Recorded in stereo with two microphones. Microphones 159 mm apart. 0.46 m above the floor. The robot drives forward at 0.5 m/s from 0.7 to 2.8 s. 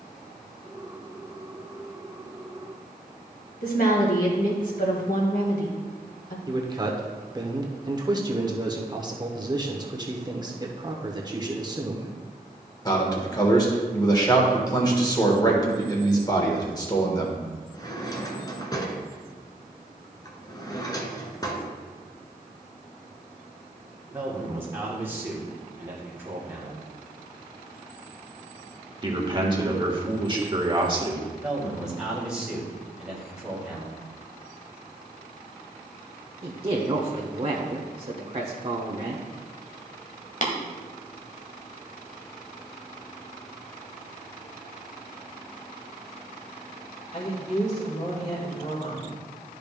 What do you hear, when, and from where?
3.6 s a woman speaking: 65° left (ahead or behind), 2.5 m
6.5 s a man speaking: 25° right (ahead or behind), 1.1 m
12.8 s a man speaking: 25° left (ahead or behind), 1.5 m
17.7 s a drawer: 25° left (ahead or behind), 1.2 m
24.1 s a man speaking: 15° right (ahead or behind), 1.3 m
29.0 s a man speaking: 30° right (ahead or behind), 1.6 m
31.4 s a man speaking: 5° right (ahead or behind), 2.5 m
36.4 s a man speaking: 35° right (ahead or behind), 0.9 m
40.4 s tapping: 50° left (ahead or behind), 1.3 m
47.1 s a woman speaking: 50° left (ahead or behind), 2 m